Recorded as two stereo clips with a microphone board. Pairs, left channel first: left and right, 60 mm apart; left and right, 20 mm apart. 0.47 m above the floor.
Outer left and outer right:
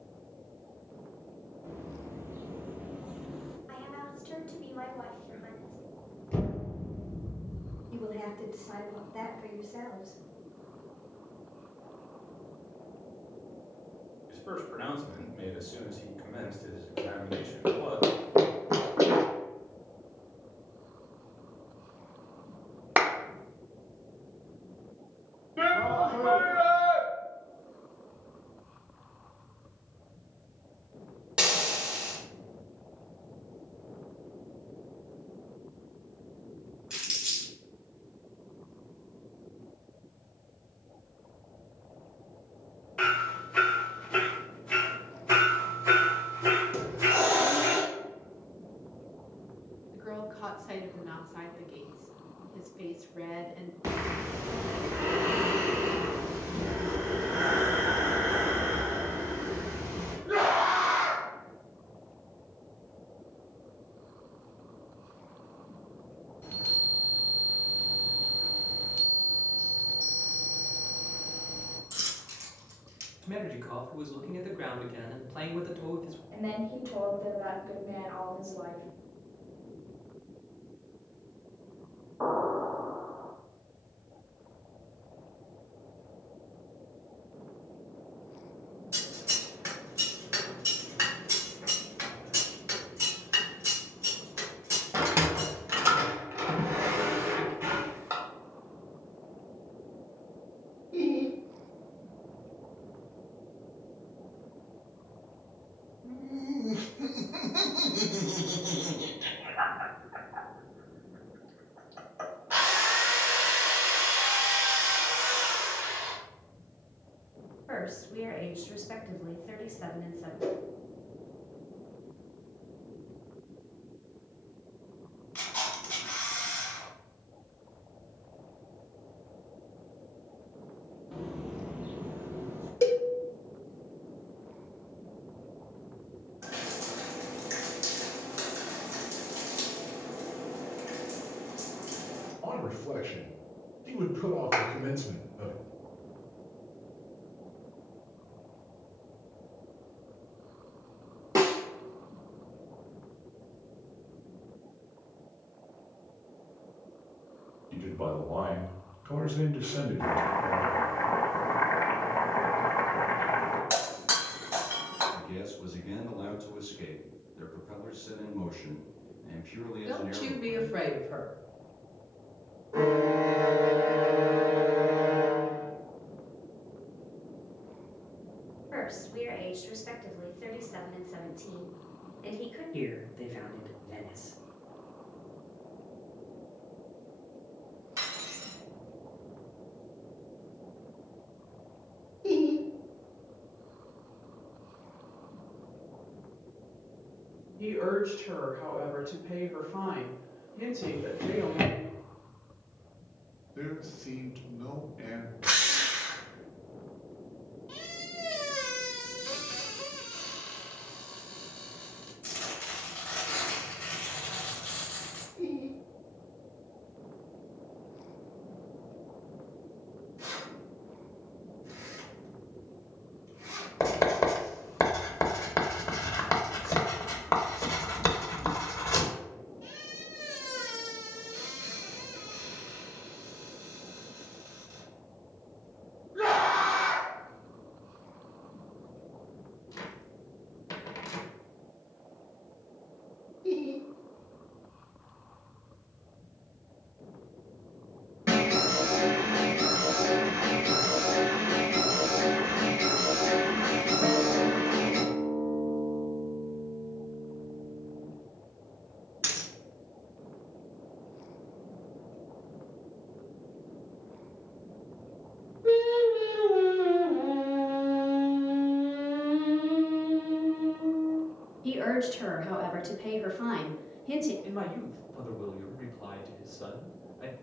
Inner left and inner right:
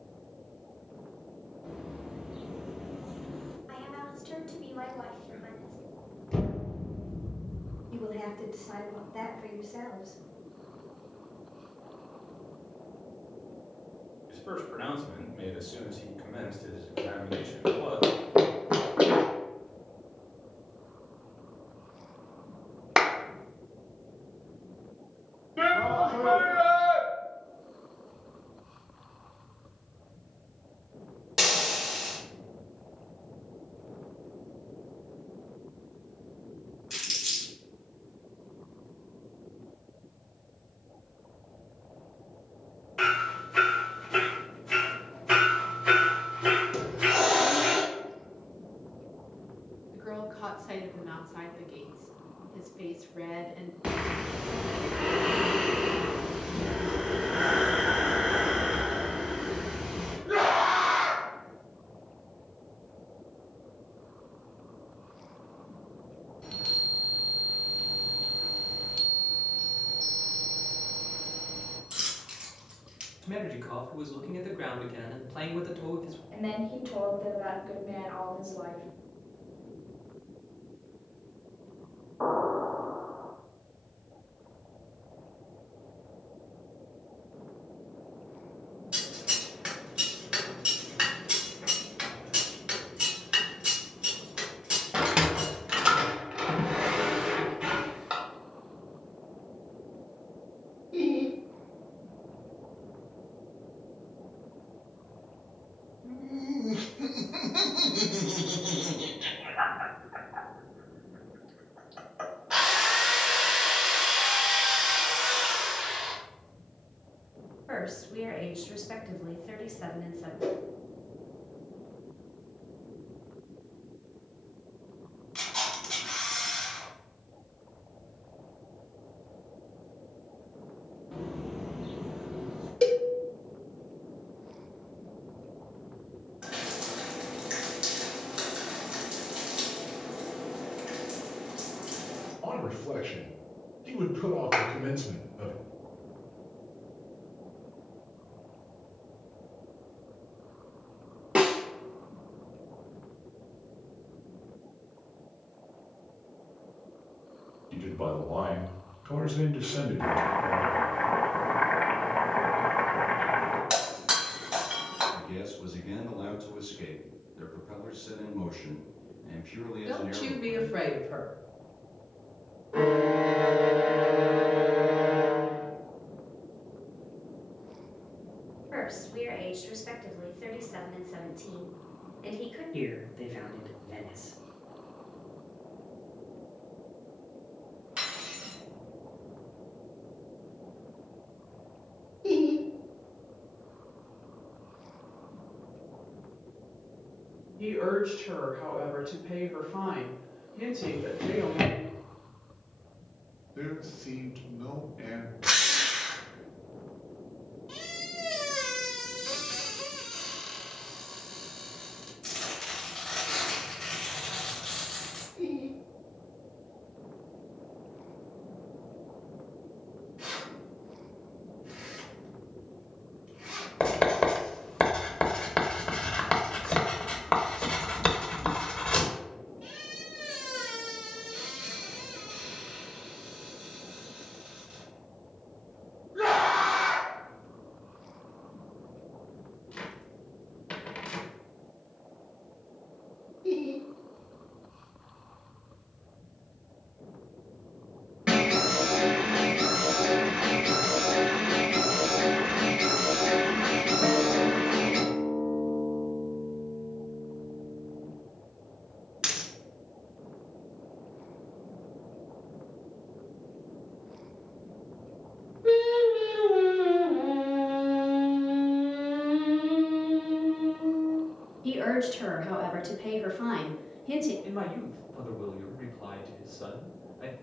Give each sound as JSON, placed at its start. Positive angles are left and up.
{"t": 1.6, "sound": "footsteps", "side_deg": -45, "distance_m": 0.8}
{"t": 3.7, "sound": "a woman speaking", "side_deg": 20, "distance_m": 1.1}
{"t": 6.3, "sound": "an explosion", "side_deg": 25, "distance_m": 1.3}
{"t": 7.9, "sound": "a woman speaking", "side_deg": -15, "distance_m": 1.0}
{"t": 14.3, "sound": "a man speaking", "side_deg": 0, "distance_m": 1.0}
{"t": 17.0, "sound": "running footsteps", "side_deg": 5, "distance_m": 0.7}
{"t": 23.0, "sound": "a clap", "side_deg": -30, "distance_m": 0.7}
{"t": 25.6, "sound": "a shout", "side_deg": -25, "distance_m": 1.4}
{"t": 31.4, "sound": "frying", "side_deg": -15, "distance_m": 0.8}
{"t": 36.9, "sound": "crumpling", "side_deg": -10, "distance_m": 1.5}
{"t": 43.0, "sound": "hammering", "side_deg": 20, "distance_m": 0.6}
{"t": 45.3, "sound": "hammering", "side_deg": -75, "distance_m": 1.8}
{"t": 46.7, "sound": "a hiss", "side_deg": -40, "distance_m": 1.1}
{"t": 49.9, "sound": "a woman speaking", "side_deg": -10, "distance_m": 0.8}
{"t": 53.8, "sound": "breathing", "side_deg": -70, "distance_m": 1.5}
{"t": 60.3, "sound": "a scream", "side_deg": -15, "distance_m": 1.4}
{"t": 66.4, "sound": "a chime", "side_deg": 40, "distance_m": 0.9}
{"t": 71.9, "sound": "a dropped coin", "side_deg": -60, "distance_m": 1.0}
{"t": 73.2, "sound": "a man speaking", "side_deg": -20, "distance_m": 0.8}
{"t": 76.3, "sound": "a woman speaking", "side_deg": -65, "distance_m": 1.8}
{"t": 82.2, "sound": "an explosion", "side_deg": -25, "distance_m": 1.3}
{"t": 88.9, "sound": "scissors", "side_deg": -55, "distance_m": 1.4}
{"t": 94.9, "sound": "a sliding door", "side_deg": -45, "distance_m": 0.6}
{"t": 100.9, "sound": "laughter", "side_deg": -35, "distance_m": 1.3}
{"t": 106.0, "sound": "laughter", "side_deg": -65, "distance_m": 1.9}
{"t": 112.5, "sound": "a drill", "side_deg": -35, "distance_m": 1.2}
{"t": 117.7, "sound": "a woman speaking", "side_deg": 35, "distance_m": 0.9}
{"t": 120.4, "sound": "a whoosh", "side_deg": 5, "distance_m": 1.0}
{"t": 125.3, "sound": "a camera shutter", "side_deg": 30, "distance_m": 1.1}
{"t": 131.1, "sound": "footsteps", "side_deg": 0, "distance_m": 0.6}
{"t": 132.8, "sound": "a cowbell", "side_deg": 50, "distance_m": 0.6}
{"t": 136.4, "sound": "dripping", "side_deg": -55, "distance_m": 1.4}
{"t": 142.4, "sound": "a man speaking", "side_deg": -55, "distance_m": 1.9}
{"t": 144.5, "sound": "a clap", "side_deg": -45, "distance_m": 1.5}
{"t": 151.3, "sound": "a snare drum", "side_deg": -75, "distance_m": 1.5}
{"t": 157.7, "sound": "a man speaking", "side_deg": -30, "distance_m": 1.3}
{"t": 160.0, "sound": "chopping", "side_deg": 75, "distance_m": 0.7}
{"t": 163.7, "sound": "breaking glass", "side_deg": -45, "distance_m": 1.3}
{"t": 165.1, "sound": "a man speaking", "side_deg": 10, "distance_m": 1.1}
{"t": 169.9, "sound": "a woman speaking", "side_deg": -5, "distance_m": 0.8}
{"t": 172.7, "sound": "a violin", "side_deg": -70, "distance_m": 0.8}
{"t": 178.7, "sound": "a woman speaking", "side_deg": 15, "distance_m": 1.2}
{"t": 182.7, "sound": "a man speaking", "side_deg": 15, "distance_m": 0.7}
{"t": 188.0, "sound": "cutlery clinking", "side_deg": -65, "distance_m": 1.3}
{"t": 192.2, "sound": "laughter", "side_deg": 5, "distance_m": 1.2}
{"t": 197.6, "sound": "a woman speaking", "side_deg": -40, "distance_m": 1.8}
{"t": 200.8, "sound": "a drawer", "side_deg": -30, "distance_m": 0.7}
{"t": 203.6, "sound": "a man speaking", "side_deg": -5, "distance_m": 0.7}
{"t": 205.4, "sound": "a drill", "side_deg": -25, "distance_m": 0.7}
{"t": 207.7, "sound": "a squeak", "side_deg": 20, "distance_m": 1.0}
{"t": 212.2, "sound": "tearing paper", "side_deg": 25, "distance_m": 1.1}
{"t": 215.4, "sound": "laughter", "side_deg": -60, "distance_m": 1.4}
{"t": 220.2, "sound": "keys jangling", "side_deg": -70, "distance_m": 1.8}
{"t": 223.8, "sound": "writing", "side_deg": 60, "distance_m": 0.6}
{"t": 229.6, "sound": "a squeak", "side_deg": -65, "distance_m": 1.5}
{"t": 236.2, "sound": "a scream", "side_deg": 15, "distance_m": 1.0}
{"t": 239.7, "sound": "a cupboard door", "side_deg": 80, "distance_m": 0.5}
{"t": 243.4, "sound": "laughter", "side_deg": 5, "distance_m": 0.8}
{"t": 248.3, "sound": "an alarm", "side_deg": -60, "distance_m": 1.5}
{"t": 254.0, "sound": "a guitar", "side_deg": -40, "distance_m": 0.6}
{"t": 259.2, "sound": "a dropped coin", "side_deg": -45, "distance_m": 0.6}
{"t": 265.6, "sound": "singing", "side_deg": -75, "distance_m": 1.7}
{"t": 271.6, "sound": "a woman speaking", "side_deg": 5, "distance_m": 0.7}
{"t": 274.4, "sound": "a man speaking", "side_deg": 0, "distance_m": 1.2}